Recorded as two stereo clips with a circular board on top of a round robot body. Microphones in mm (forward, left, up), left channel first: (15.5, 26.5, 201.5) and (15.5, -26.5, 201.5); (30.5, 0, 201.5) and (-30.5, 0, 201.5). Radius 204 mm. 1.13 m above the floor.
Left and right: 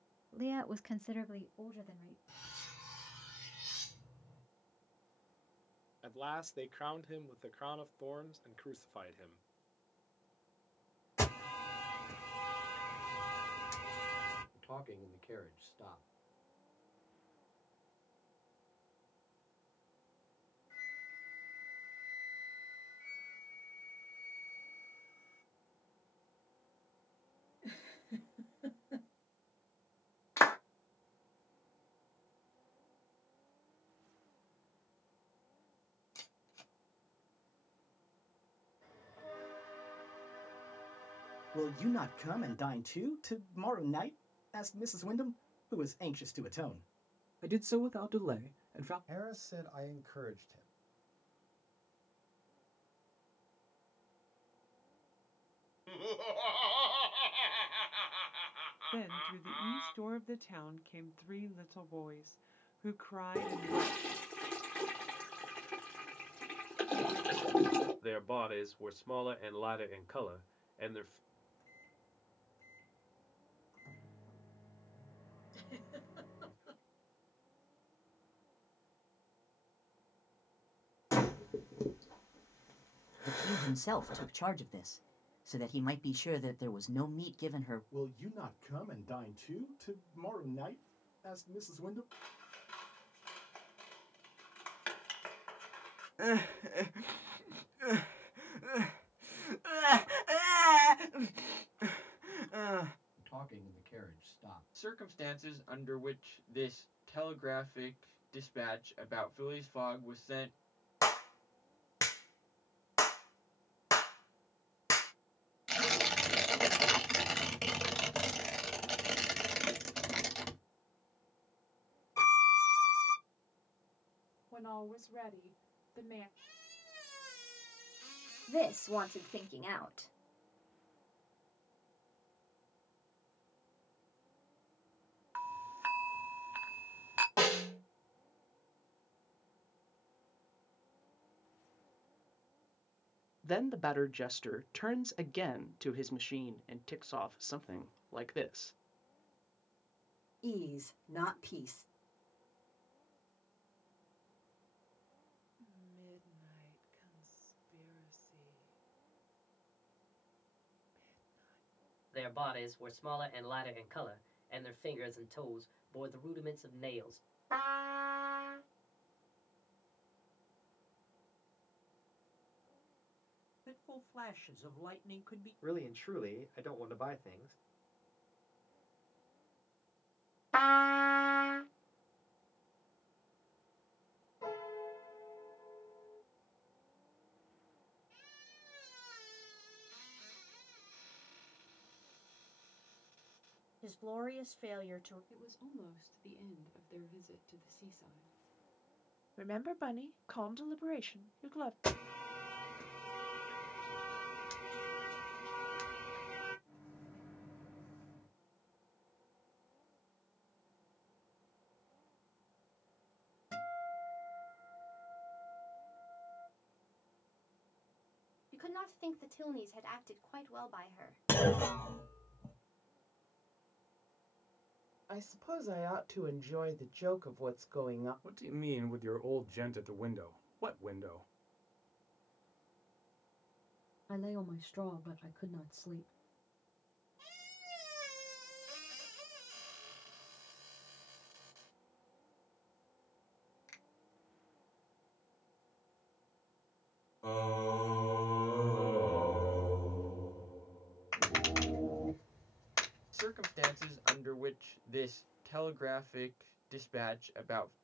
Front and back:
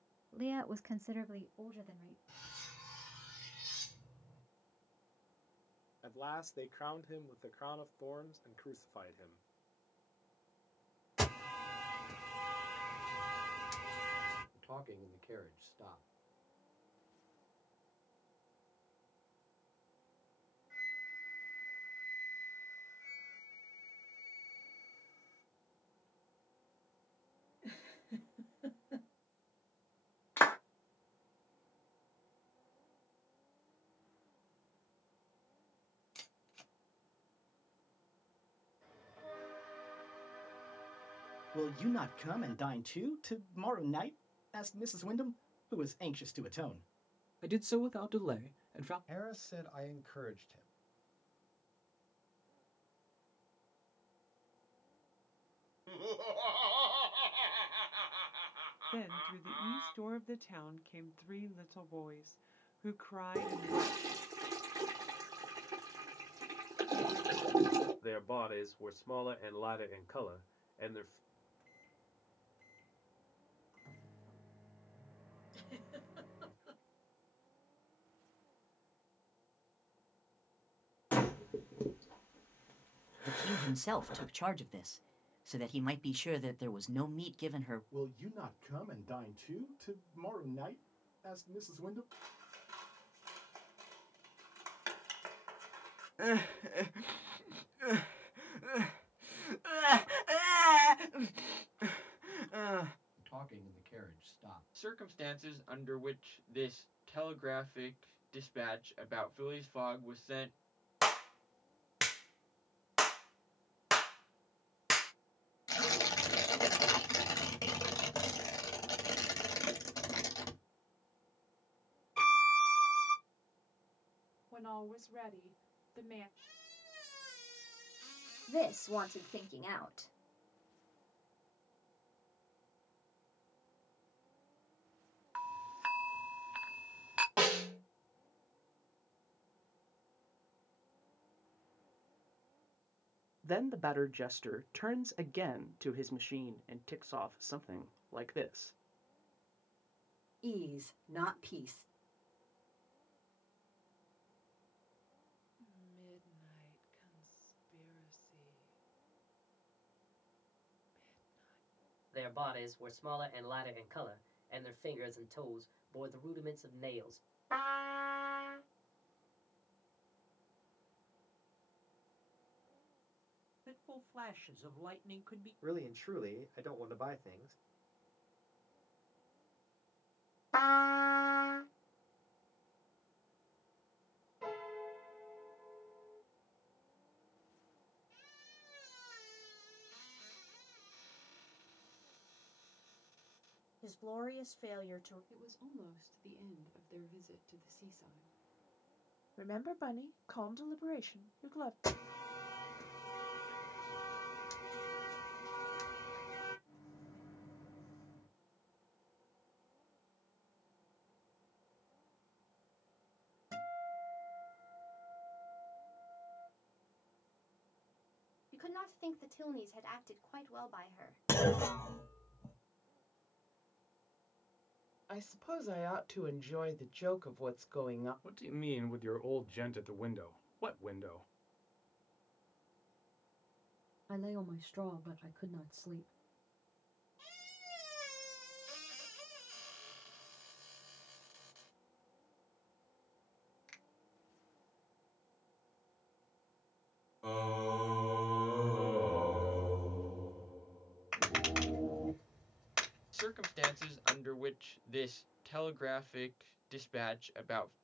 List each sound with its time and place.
0.3 s a woman speaking: 110° right, 0.6 m; by 2.2 s 115° left, 1.2 m
2.3 s cutlery clinking: 65° left, 1.1 m
6.0 s a man speaking: 10° right, 0.7 m
11.2 s an alarm: 90° left, 1.8 m
14.5 s a man speaking: 140° left, 1.1 m
20.7 s a flute: 100° left, 1.6 m
23.0 s a flute: 35° left, 1.2 m
27.6 s a giggle: 65° left, 0.9 m
30.4 s a clap: 55° left, 0.9 m
36.1 s a camera shutter: 85° left, 0.9 m
38.8 s a bell: 100° left, 1.7 m
41.5 s a man speaking: 70° left, 1.1 m
47.4 s a man speaking: 105° right, 0.6 m
49.1 s a man speaking: 80° right, 0.7 m
55.9 s laughter: 170° left, 0.7 m
58.9 s a woman speaking: 50° left, 0.7 m
63.4 s a toilet flushing: 160° left, 0.5 m
68.0 s a man speaking: 5° right, 0.8 m
71.3 s a microwave: 105° left, 0.9 m
75.5 s a giggle: 100° left, 1.5 m
81.1 s breathing: 65° left, 0.7 m
83.2 s a man speaking: 95° left, 0.5 m
87.9 s a man speaking: 110° left, 1.3 m
92.1 s scissors: 150° left, 1.3 m
96.2 s crying: 125° right, 0.6 m
103.2 s a man speaking: 100° left, 1.8 m
104.8 s a man speaking: 110° left, 1.2 m
111.0 s a clap: 95° left, 0.7 m
115.7 s tearing paper: 5° left, 0.9 m
122.2 s a violin: 75° left, 1.2 m
124.5 s a woman speaking: 90° left, 1.6 m
126.4 s a squeak: 55° left, 1.3 m
128.5 s a woman speaking: 40° left, 0.8 m
135.3 s a doorbell: 115° right, 0.9 m
137.4 s a snare drum: 110° left, 1.4 m
143.4 s a woman speaking: 160° left, 0.7 m
150.4 s a woman speaking: 120° left, 1.3 m
155.6 s whispering: 60° right, 0.8 m
162.1 s a man speaking: 145° left, 1.2 m
167.5 s a trumpet: 110° right, 0.5 m
173.7 s a man speaking: 125° left, 0.9 m
175.6 s a man speaking: 140° left, 0.8 m
180.5 s a trumpet: 20° left, 0.6 m
184.4 s a piano: 95° left, 0.5 m
188.1 s a squeak: 25° left, 0.5 m
193.8 s a woman speaking: 20° right, 0.7 m
195.3 s a woman speaking: 135° left, 1.2 m
199.4 s a woman speaking: 15° left, 0.6 m
201.8 s an alarm: 20° left, 1.0 m
206.7 s a microwave: 25° left, 0.5 m
213.5 s a guitar: 150° left, 1.6 m
218.5 s a woman speaking: 45° left, 1.1 m
221.3 s a clunk: 45° left, 0.6 m
225.1 s a woman speaking: 90° right, 0.7 m
228.2 s a man speaking: 70° right, 0.5 m
234.1 s a woman speaking: 125° left, 0.9 m
237.2 s a squeak: 80° right, 0.7 m
243.7 s a finger snap: 75° left, 0.8 m
247.2 s singing: 90° left, 1.4 m
251.1 s tapping: 100° left, 1.7 m
253.1 s a man speaking: 90° right, 0.8 m